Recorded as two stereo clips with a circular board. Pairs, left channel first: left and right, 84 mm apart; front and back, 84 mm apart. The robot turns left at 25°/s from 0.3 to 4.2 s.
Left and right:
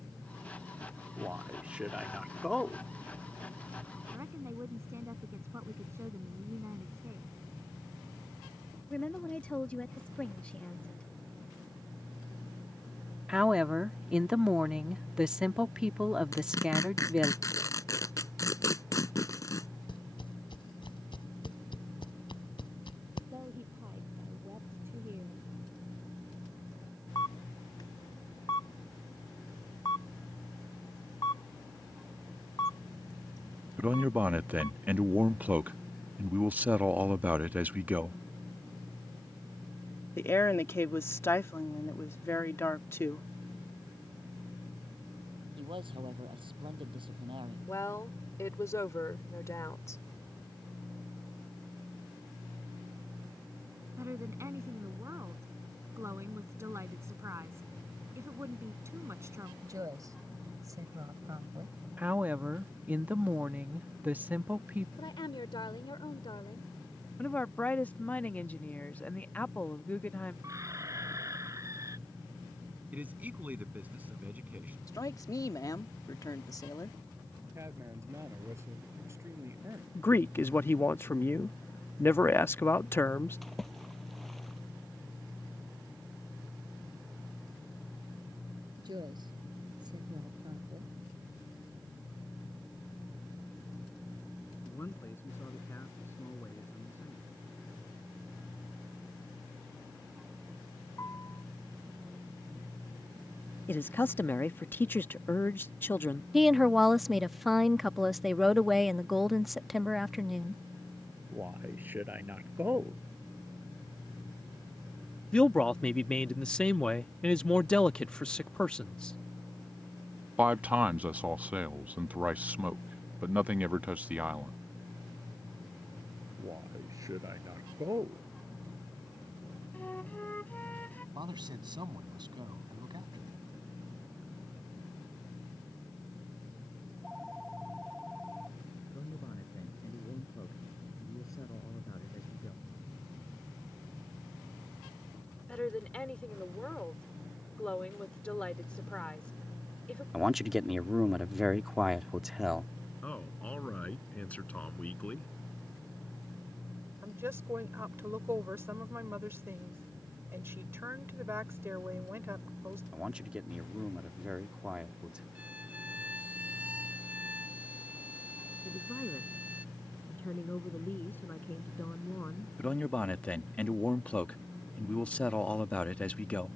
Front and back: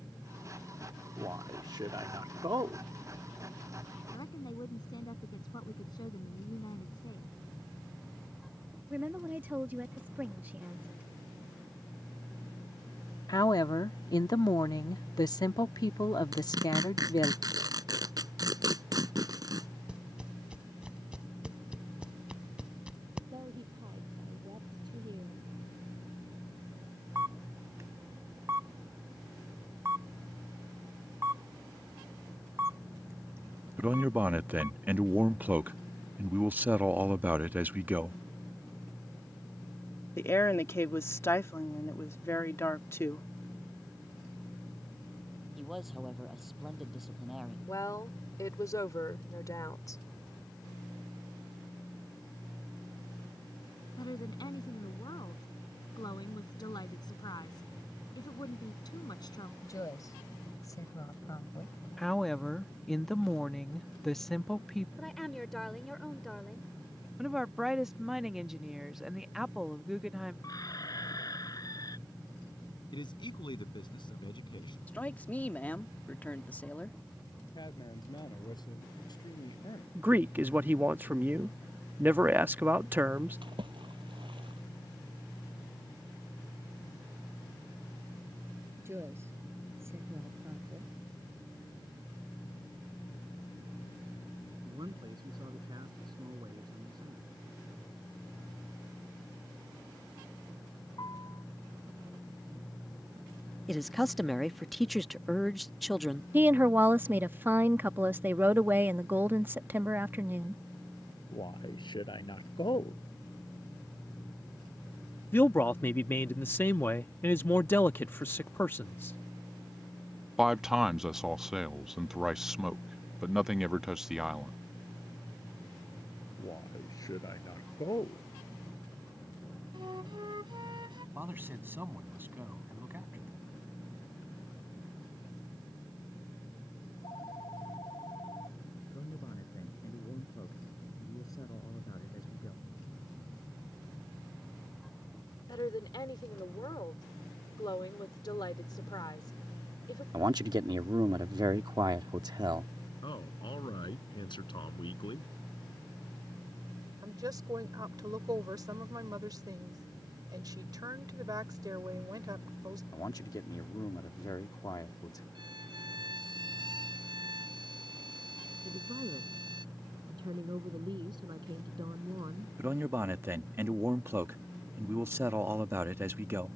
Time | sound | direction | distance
1.2 | a man speaking | 150° right | ?
4.1 | a woman speaking | 30° right | ?
8.9 | a woman speaking | 145° left | ?
13.3 | a woman speaking | 10° right | ?
16.3 | tearing paper | 140° left | ?
19.9 | tapping | 100° left | ?
23.3 | a woman speaking | 155° right | ?
27.1 | a camera shutter | 125° left | ?
33.8 | a man speaking | 140° right | ?
40.2 | a woman speaking | 45° left | ?
45.6 | a man speaking | 95° right | ?
47.7 | a woman speaking | 40° left | ?
54.0 | a woman speaking | 35° right | ?
59.6 | a woman speaking | 45° right | ?
62.0 | a woman speaking | 80° right | ?
65.0 | a woman speaking | 85° left | ?
67.2 | a woman speaking | 105° left | ?
70.4 | a squeak | 40° right | ?
72.9 | a man speaking | 20° right | ?
74.9 | a woman speaking | 65° left | ?
77.5 | a man speaking | 35° right | ?
80.0 | a man speaking | 130° left | ?
83.4 | a splash | straight behind | ?
88.8 | a woman speaking | 120° right | ?
94.6 | a man speaking | 150° left | ?
101.0 | a piano | 35° left | ?
103.7 | a man speaking | 90° left | ?
106.3 | a woman speaking | 175° right | ?
111.3 | a man speaking | 20° right | ?
115.3 | a man speaking | 25° left | ?
120.4 | a man speaking | 110° right | ?
126.4 | a man speaking | 45° right | ?
129.7 | a flute | 160° left | ?
131.2 | a man speaking | 115° right | ?
136.9 | a phone ringing | straight ahead | ?
138.9 | a man speaking | 40° left | ?
145.5 | a woman speaking | 15° left | ?
150.1 | a man speaking | 175° right | ?
153.0 | a man speaking | 15° left | ?
157.0 | a woman speaking | 150° right | ?
162.9 | a man speaking | 15° right | ?
165.3 | a violin | 165° right | ?
168.7 | a woman speaking | 155° left | ?
172.6 | a man speaking | 150° left | ?